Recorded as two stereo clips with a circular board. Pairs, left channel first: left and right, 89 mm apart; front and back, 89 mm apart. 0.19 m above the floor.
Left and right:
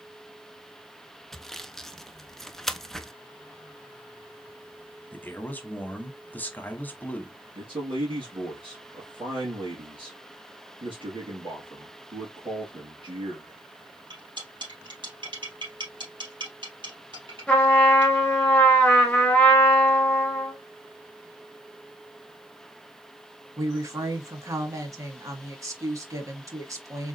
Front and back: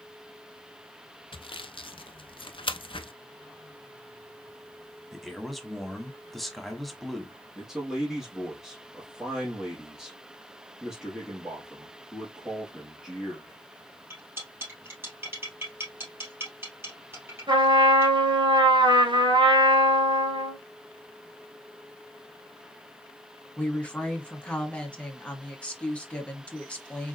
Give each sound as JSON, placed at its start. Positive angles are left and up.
{"t": 1.3, "sound": "sawing", "azimuth_deg": 5, "distance_m": 0.5}
{"t": 5.1, "sound": "a man speaking", "azimuth_deg": 85, "distance_m": 1.0}
{"t": 7.5, "sound": "a man speaking", "azimuth_deg": -100, "distance_m": 2.5}
{"t": 14.1, "sound": "cutlery clinking", "azimuth_deg": -120, "distance_m": 3.0}
{"t": 17.5, "sound": "a trumpet", "azimuth_deg": 170, "distance_m": 2.0}
{"t": 23.6, "sound": "a woman speaking", "azimuth_deg": -70, "distance_m": 1.2}